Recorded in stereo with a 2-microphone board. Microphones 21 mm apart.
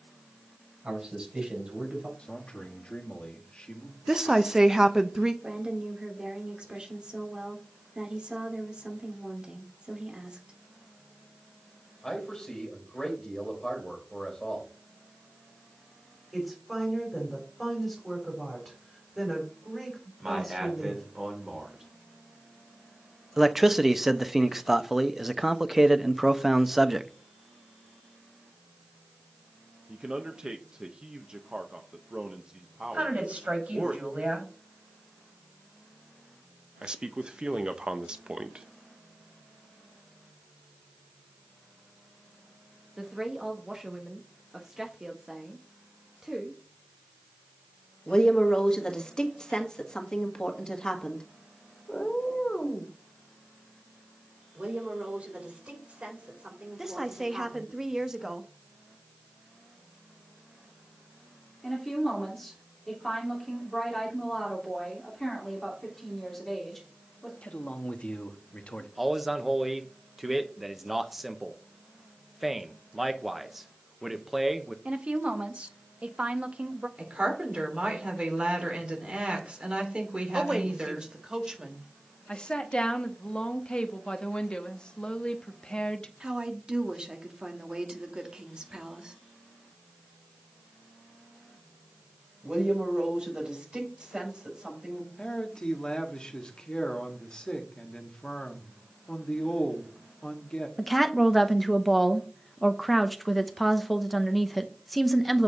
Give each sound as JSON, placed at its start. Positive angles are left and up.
{"t": 0.8, "sound": "a man speaking", "side_deg": -45, "distance_m": 4.5}
{"t": 2.2, "sound": "a man speaking", "side_deg": 60, "distance_m": 1.8}
{"t": 4.1, "sound": "a woman speaking", "side_deg": -25, "distance_m": 0.6}
{"t": 5.4, "sound": "a woman speaking", "side_deg": -45, "distance_m": 2.5}
{"t": 12.0, "sound": "a man speaking", "side_deg": 25, "distance_m": 3.0}
{"t": 16.3, "sound": "a woman speaking", "side_deg": 0, "distance_m": 3.0}
{"t": 20.2, "sound": "a man speaking", "side_deg": -25, "distance_m": 3.0}
{"t": 23.4, "sound": "a man speaking", "side_deg": -15, "distance_m": 0.6}
{"t": 29.9, "sound": "a man speaking", "side_deg": -40, "distance_m": 0.7}
{"t": 32.9, "sound": "a woman speaking", "side_deg": -75, "distance_m": 6.0}
{"t": 36.8, "sound": "a man speaking", "side_deg": -40, "distance_m": 0.6}
{"t": 43.0, "sound": "a woman speaking", "side_deg": -20, "distance_m": 1.1}
{"t": 48.1, "sound": "a woman speaking", "side_deg": 35, "distance_m": 1.6}
{"t": 51.9, "sound": "a cat meowing", "side_deg": 50, "distance_m": 1.8}
{"t": 54.5, "sound": "a woman speaking", "side_deg": -75, "distance_m": 4.0}
{"t": 56.8, "sound": "a woman speaking", "side_deg": -25, "distance_m": 1.0}
{"t": 61.6, "sound": "a woman speaking", "side_deg": 10, "distance_m": 2.5}
{"t": 67.4, "sound": "a man speaking", "side_deg": 70, "distance_m": 1.1}
{"t": 69.0, "sound": "a man speaking", "side_deg": -10, "distance_m": 0.9}
{"t": 74.8, "sound": "a woman speaking", "side_deg": -65, "distance_m": 0.9}
{"t": 77.0, "sound": "a woman speaking", "side_deg": -50, "distance_m": 2.5}
{"t": 80.3, "sound": "a woman speaking", "side_deg": -35, "distance_m": 1.5}
{"t": 82.3, "sound": "a woman speaking", "side_deg": 45, "distance_m": 1.0}
{"t": 86.2, "sound": "a woman speaking", "side_deg": -35, "distance_m": 1.5}
{"t": 92.4, "sound": "a woman speaking", "side_deg": -35, "distance_m": 5.5}
{"t": 95.2, "sound": "a man speaking", "side_deg": 40, "distance_m": 1.5}
{"t": 100.8, "sound": "a woman speaking", "side_deg": 5, "distance_m": 0.8}